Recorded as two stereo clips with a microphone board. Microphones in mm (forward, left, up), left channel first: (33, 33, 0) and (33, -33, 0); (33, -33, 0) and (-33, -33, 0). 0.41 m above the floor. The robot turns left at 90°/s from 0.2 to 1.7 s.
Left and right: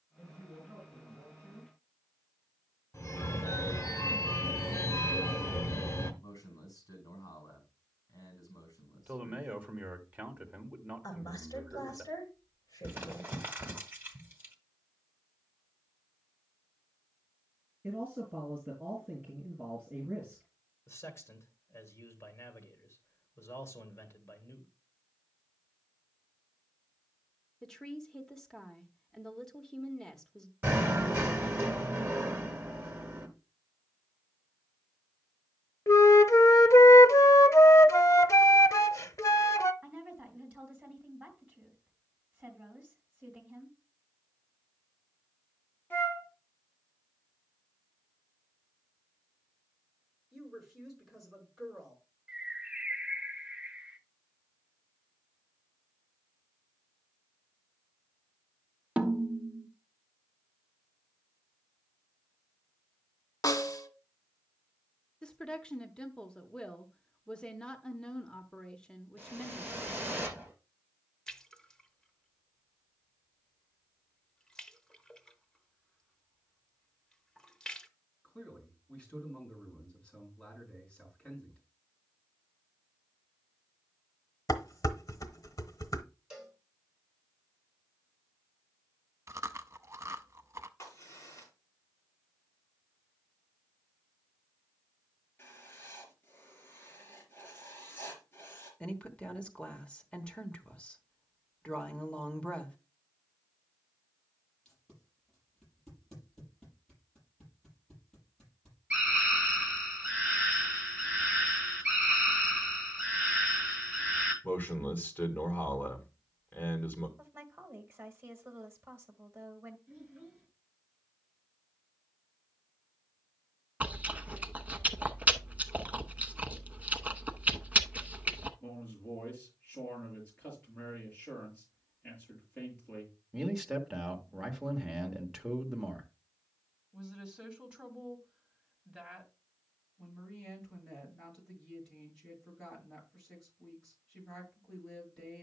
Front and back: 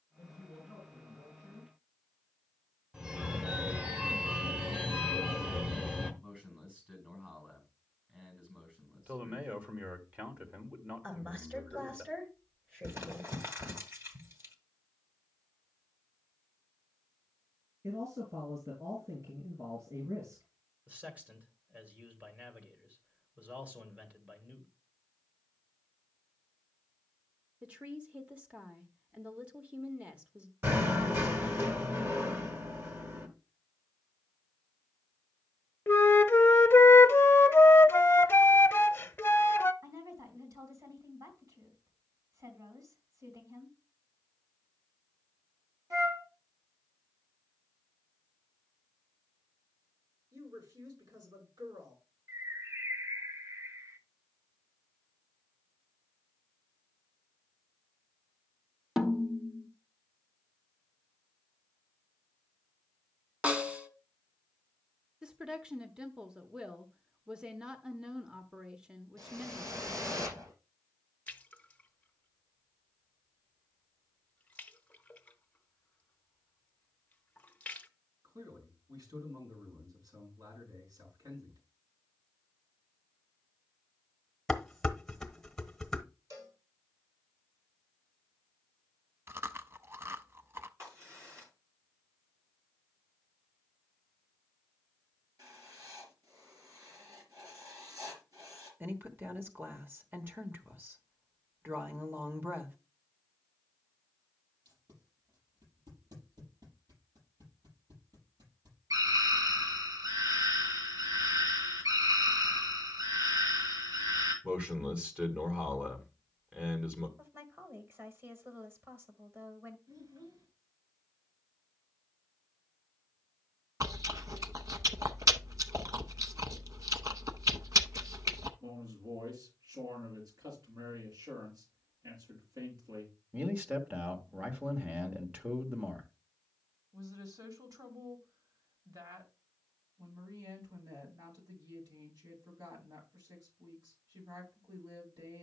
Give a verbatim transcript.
motionless, stood nor hollow, and is motionless. Ptolemaio, from your account of him, would not A remember mustard that. plaster? fifteen. It also follows that all thinking involves a risk. The sextant, as used by navigators, was also invented by Newton. The trees hid the sky, and the little human nest was... I never thought you had told us anything but the truth, said Rose, soothing him. You refused because of a girl. This production of dimples at will was a not unknown operation which many... Clearly, we stood among the ruins of some latter-day South Kensington. Then he put down his glass and turned to us, drawing a long breath. Motionless, stood nor hollow, and as mo- Of my colleagues, I see as little as possible, though when... Mona's voice, shorn of its customary assurance, answered faintly. Mealy stepped out, rifle in hand, and towed the mark. Was it a social trouble that when Marie Antoinette mounted the guillotine, she had forgotten that for six weeks she practically lived day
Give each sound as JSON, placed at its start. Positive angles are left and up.
{"t": 0.2, "sound": "a woman speaking", "azimuth_deg": -25, "distance_m": 3.5}
{"t": 2.9, "sound": "a phone ringing", "azimuth_deg": 110, "distance_m": 1.1}
{"t": 6.2, "sound": "a man speaking", "azimuth_deg": 110, "distance_m": 3.5}
{"t": 9.1, "sound": "a man speaking", "azimuth_deg": -135, "distance_m": 1.5}
{"t": 11.0, "sound": "a woman speaking", "azimuth_deg": 120, "distance_m": 5.0}
{"t": 12.8, "sound": "crumpling", "azimuth_deg": -145, "distance_m": 1.6}
{"t": 17.8, "sound": "a man speaking", "azimuth_deg": -150, "distance_m": 3.5}
{"t": 20.9, "sound": "a man speaking", "azimuth_deg": 120, "distance_m": 1.9}
{"t": 27.6, "sound": "a woman speaking", "azimuth_deg": 160, "distance_m": 1.1}
{"t": 30.6, "sound": "knocking", "azimuth_deg": -140, "distance_m": 1.5}
{"t": 35.9, "sound": "a flute", "azimuth_deg": 55, "distance_m": 0.5}
{"t": 39.8, "sound": "a woman speaking", "azimuth_deg": -160, "distance_m": 3.5}
{"t": 45.9, "sound": "a flute", "azimuth_deg": 150, "distance_m": 2.5}
{"t": 50.3, "sound": "a woman speaking", "azimuth_deg": -175, "distance_m": 5.0}
{"t": 52.3, "sound": "a bird", "azimuth_deg": -160, "distance_m": 0.7}
{"t": 59.0, "sound": "a snare drum", "azimuth_deg": -120, "distance_m": 1.0}
{"t": 63.4, "sound": "a snare drum", "azimuth_deg": 110, "distance_m": 0.9}
{"t": 65.2, "sound": "a woman speaking", "azimuth_deg": 135, "distance_m": 0.8}
{"t": 69.2, "sound": "a whoosh", "azimuth_deg": -155, "distance_m": 5.0}
{"t": 71.3, "sound": "a splash", "azimuth_deg": 25, "distance_m": 0.8}
{"t": 78.2, "sound": "a man speaking", "azimuth_deg": 165, "distance_m": 5.5}
{"t": 84.5, "sound": "dishes clattering", "azimuth_deg": 80, "distance_m": 1.0}
{"t": 86.3, "sound": "a cowbell", "azimuth_deg": -170, "distance_m": 3.0}
{"t": 89.3, "sound": "chewing", "azimuth_deg": -130, "distance_m": 0.5}
{"t": 90.8, "sound": "a crack", "azimuth_deg": 140, "distance_m": 4.5}
{"t": 95.4, "sound": "writing", "azimuth_deg": 150, "distance_m": 4.0}
{"t": 98.8, "sound": "a woman speaking", "azimuth_deg": 155, "distance_m": 1.2}
{"t": 104.7, "sound": "tape being pulled", "azimuth_deg": 175, "distance_m": 6.5}
{"t": 108.9, "sound": "a scream", "azimuth_deg": -165, "distance_m": 7.0}
{"t": 114.4, "sound": "a man speaking", "azimuth_deg": 125, "distance_m": 1.5}
{"t": 117.2, "sound": "a woman speaking", "azimuth_deg": -135, "distance_m": 1.6}
{"t": 119.9, "sound": "a child speaking", "azimuth_deg": -160, "distance_m": 4.0}
{"t": 123.8, "sound": "chewing", "azimuth_deg": -155, "distance_m": 0.6}
{"t": 128.6, "sound": "a man speaking", "azimuth_deg": 160, "distance_m": 7.0}
{"t": 133.3, "sound": "a man speaking", "azimuth_deg": -165, "distance_m": 1.2}
{"t": 136.9, "sound": "a woman speaking", "azimuth_deg": -165, "distance_m": 2.0}
{"t": 140.0, "sound": "a woman speaking", "azimuth_deg": 175, "distance_m": 7.5}